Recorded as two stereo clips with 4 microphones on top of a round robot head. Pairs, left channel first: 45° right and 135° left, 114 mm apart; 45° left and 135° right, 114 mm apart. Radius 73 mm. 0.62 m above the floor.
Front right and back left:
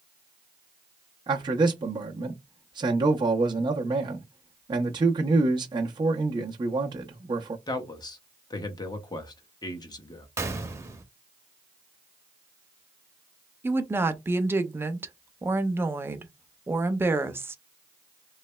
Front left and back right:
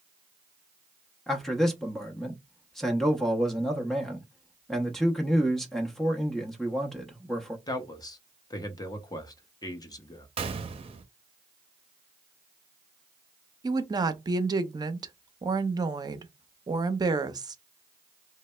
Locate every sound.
1.3 s a man speaking: 130° left, 0.6 m
7.7 s a man speaking: straight ahead, 0.8 m
10.4 s a gunshot: 165° right, 0.7 m
13.6 s a woman speaking: 165° right, 0.6 m